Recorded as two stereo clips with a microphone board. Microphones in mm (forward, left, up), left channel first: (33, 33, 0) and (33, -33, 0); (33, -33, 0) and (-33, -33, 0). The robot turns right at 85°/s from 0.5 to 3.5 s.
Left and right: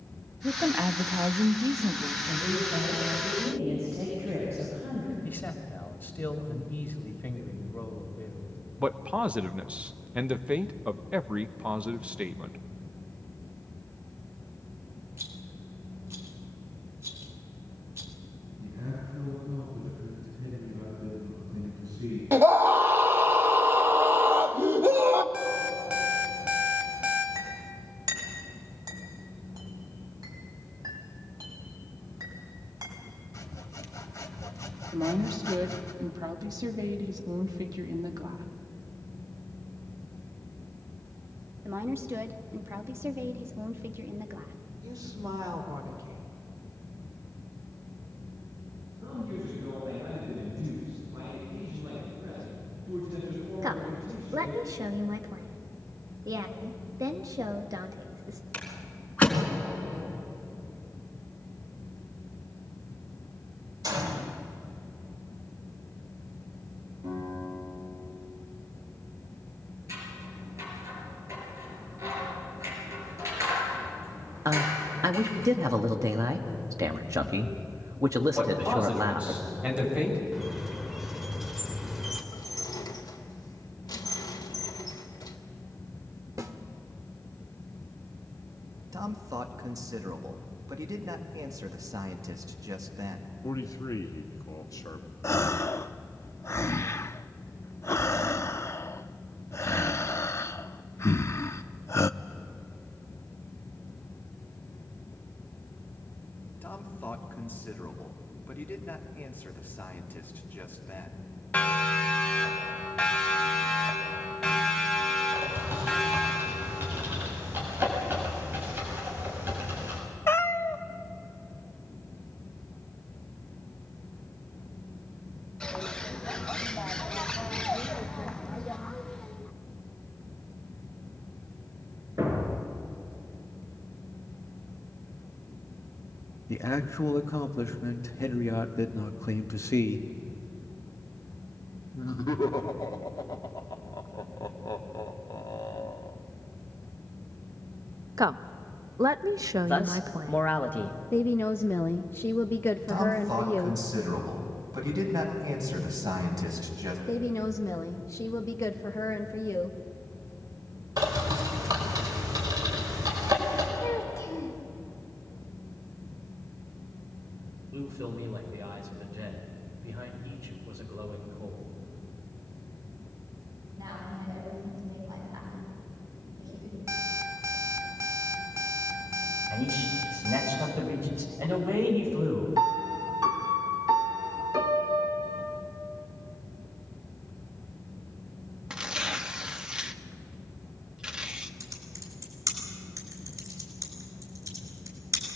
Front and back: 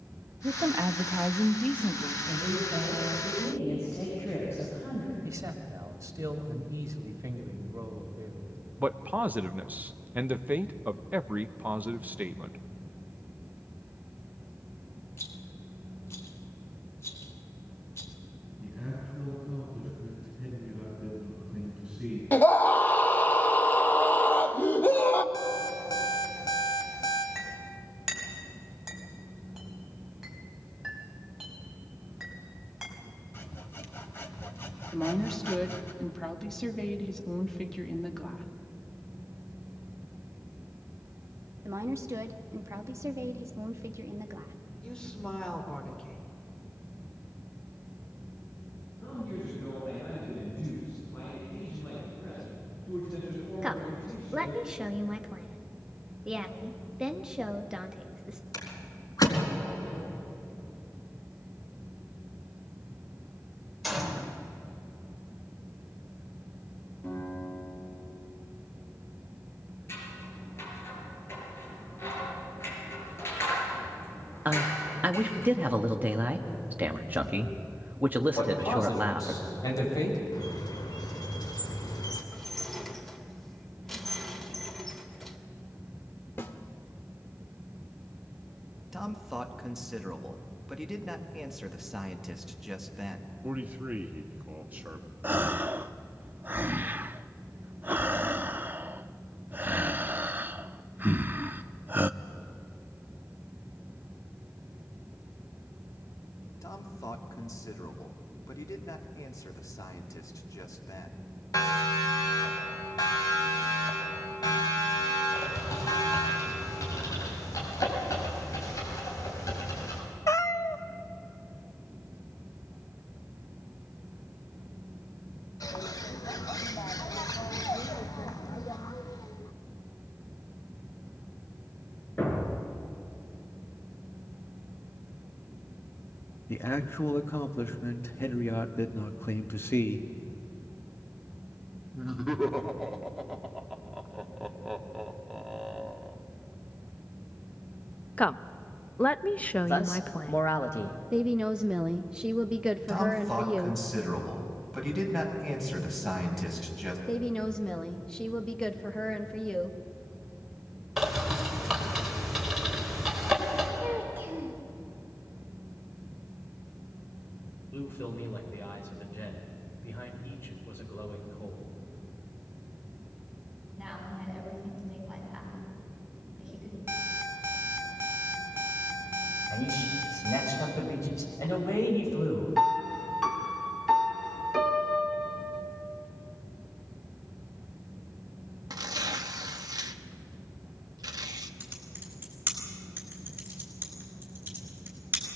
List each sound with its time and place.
0.4 s a woman speaking: 170° right, 1.1 m; by 2.2 s 30° right, 1.1 m
2.3 s a woman speaking: 155° right, 5 m; by 5.1 s 45° right, 5 m
5.2 s a man speaking: 145° left, 2.5 m
8.8 s a man speaking: 145° right, 0.7 m
15.2 s a rattle: 45° right, 1.5 m
18.6 s a man speaking: 105° right, 8.5 m
22.3 s a scream: 50° right, 1.0 m
25.3 s an alarm clock: 20° right, 2.5 m
27.4 s a clink: 95° right, 4 m
33.3 s sawing: 50° left, 1.7 m
34.9 s a woman speaking: 85° right, 1.8 m
41.6 s a woman speaking: 140° right, 1.4 m
44.8 s a woman speaking: 75° right, 3 m
49.0 s a man speaking: 60° right, 9 m
53.6 s a woman speaking: 100° right, 1.6 m
58.5 s a rattle: 20° left, 4 m
63.8 s a gunshot: 90° right, 4.5 m
67.0 s a guitar: 65° right, 10 m
69.9 s scissors: 50° right, 7 m
74.5 s a man speaking: 120° right, 1.6 m
78.3 s a man speaking: 20° right, 5.5 m
80.3 s a squeak: 5° right, 2.5 m
82.3 s dishes clattering: 85° left, 2 m
86.4 s a snare drum: 55° right, 1.4 m
88.9 s a man speaking: 95° right, 1.6 m
93.4 s a man speaking: 115° left, 1.1 m
95.2 s a gasp: 125° left, 0.5 m
106.6 s a man speaking: 30° left, 2 m
111.5 s a siren: 20° left, 5.5 m; by 116.3 s straight ahead, 10 m
115.3 s a bird: 35° right, 5 m
120.3 s a cat meowing: 35° left, 0.6 m
125.6 s a bird: 15° left, 0.8 m
132.2 s a thud: 60° right, 5 m
136.5 s a man speaking: 50° left, 1.1 m
141.9 s laughter: 95° left, 1.8 m
148.2 s a woman speaking: 70° right, 0.5 m
149.7 s a man speaking: 35° left, 1.4 m
151.1 s a woman speaking: 110° left, 0.6 m
152.9 s a man speaking: 90° right, 5 m
157.1 s a woman speaking: 75° left, 1.5 m
161.0 s a bird: 95° right, 4 m
163.8 s a child speaking: 120° left, 2 m
167.7 s a man speaking: 55° right, 4 m
173.8 s a woman speaking: 100° right, 6.5 m
176.9 s an alarm clock: 125° right, 3 m
179.5 s a man speaking: 40° right, 5.5 m
182.6 s a piano: 90° right, 2.5 m
188.7 s tearing paper: 165° right, 1.1 m
191.6 s typing on a keyboard: 120° right, 4 m